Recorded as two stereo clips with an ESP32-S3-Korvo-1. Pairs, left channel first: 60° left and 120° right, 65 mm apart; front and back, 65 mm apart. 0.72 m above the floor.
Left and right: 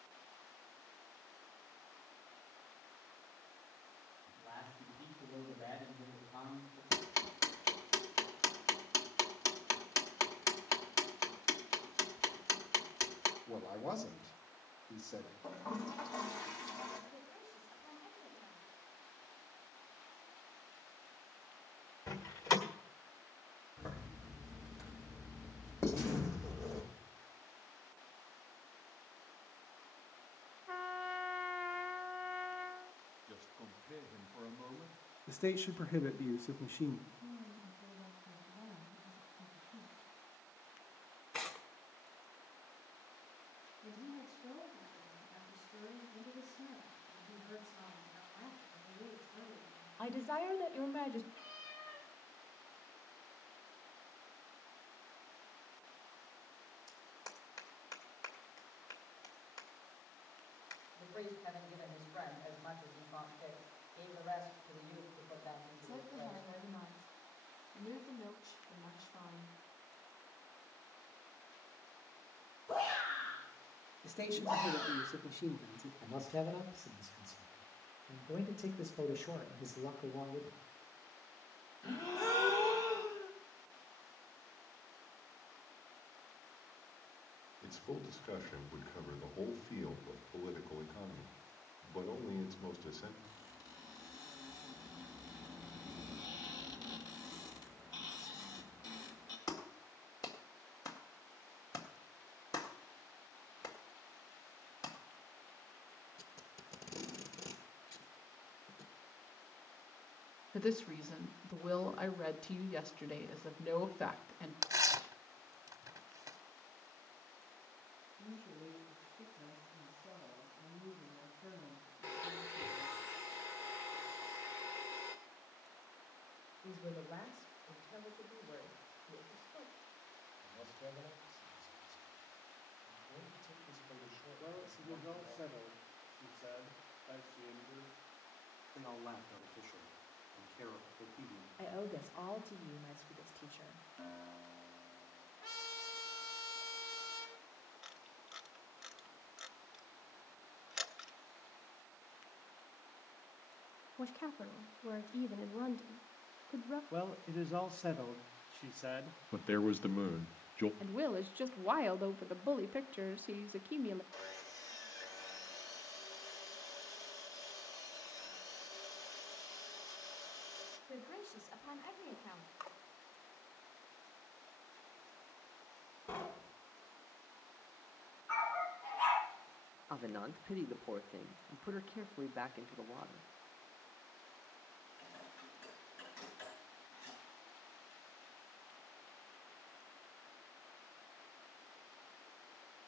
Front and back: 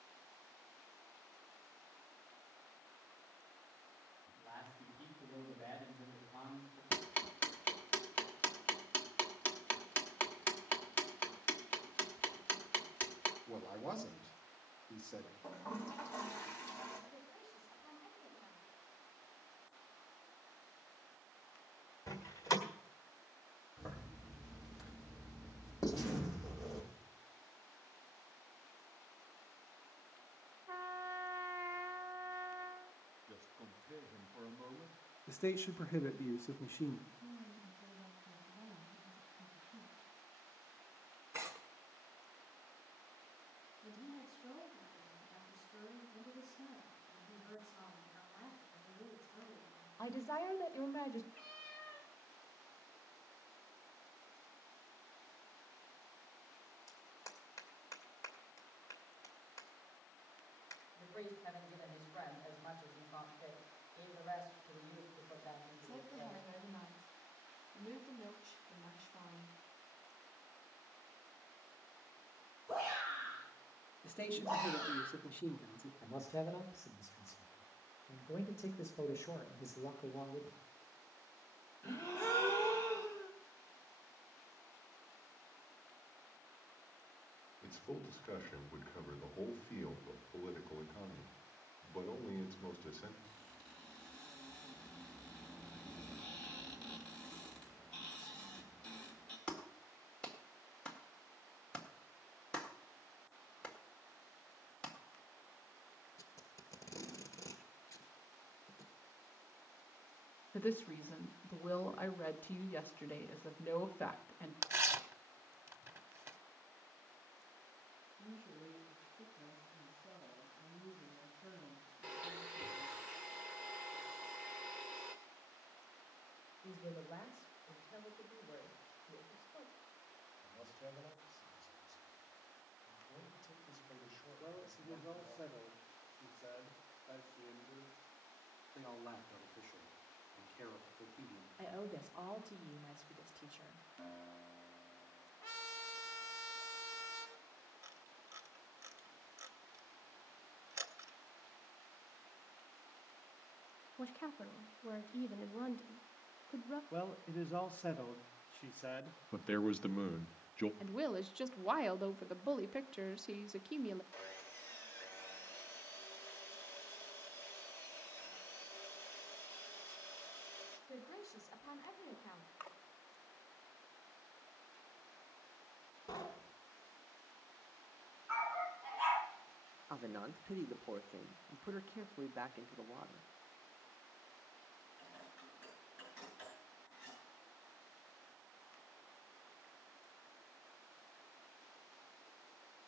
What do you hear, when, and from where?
4.3 s a man speaking: 90° left, 4.5 m
6.9 s ticking: 55° left, 1.4 m
13.5 s a man speaking: 75° left, 2 m
15.4 s a toilet flushing: 55° left, 5 m
17.1 s a woman speaking: 90° left, 4.5 m
22.1 s a door slam: 35° left, 1.9 m
23.8 s a zipper: 95° left, 7 m
25.8 s writing: 15° left, 1.6 m
30.7 s a trumpet: 165° left, 0.8 m
33.3 s a man speaking: 145° left, 1.3 m
35.3 s a man speaking: 30° left, 0.7 m
37.1 s a woman speaking: 115° left, 5 m
41.3 s tearing paper: 135° left, 2 m
43.8 s a woman speaking: 95° left, 9 m
50.0 s a woman speaking: 15° left, 1.2 m
51.3 s a cat meowing: 80° left, 4 m
56.9 s a clap: 40° left, 2.5 m
61.0 s a man speaking: 60° left, 6 m
65.8 s a woman speaking: 75° left, 5 m
72.7 s a shout: 105° left, 8 m
74.0 s a man speaking: 65° left, 1.6 m
76.0 s a man speaking: 30° left, 1.4 m
81.8 s a gasp: 60° left, 3.5 m
87.6 s a man speaking: 60° left, 2.5 m
93.2 s a squeak: 80° left, 3.5 m
99.5 s a clap: 75° left, 1.9 m
106.2 s tape being pulled: 35° left, 1.8 m
110.5 s a woman speaking: 5° right, 1.1 m
114.6 s tearing paper: 135° right, 0.8 m
118.2 s a woman speaking: 120° left, 10 m
122.0 s a blender: 110° left, 2.5 m
126.6 s a woman speaking: 45° left, 3.5 m
130.4 s a man speaking: 80° left, 3 m
134.4 s a man speaking: 50° left, 2 m
138.8 s a man speaking: 65° left, 2.5 m
141.6 s a woman speaking: 110° left, 1.8 m
144.0 s a guitar: 90° left, 8.5 m
145.4 s a trumpet: 55° left, 3.5 m
147.8 s a camera shutter: 160° left, 0.6 m
154.0 s a woman speaking: 45° left, 0.7 m
156.9 s a man speaking: 15° left, 0.7 m
159.3 s a man speaking: 55° left, 0.5 m
160.8 s a woman speaking: 110° right, 0.5 m
164.1 s sawing: 60° left, 1.8 m
170.9 s a woman speaking: 20° left, 2.5 m
172.6 s a splash: 55° left, 1.2 m
176.1 s knocking: 10° left, 1.6 m
178.3 s a dog barking: 115° left, 8.5 m
179.9 s a man speaking: 175° right, 0.5 m
185.0 s dishes clattering: 110° left, 8 m